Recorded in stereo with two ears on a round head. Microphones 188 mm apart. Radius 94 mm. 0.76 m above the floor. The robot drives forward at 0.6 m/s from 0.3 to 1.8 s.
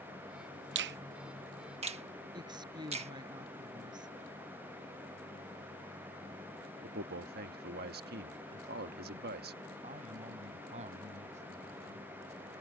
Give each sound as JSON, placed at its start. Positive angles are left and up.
{"t": 0.8, "sound": "a finger snap", "side_deg": -60}
{"t": 2.3, "sound": "a woman speaking", "side_deg": -20}
{"t": 6.8, "sound": "a man speaking", "side_deg": -50}
{"t": 9.8, "sound": "a man speaking", "side_deg": -35}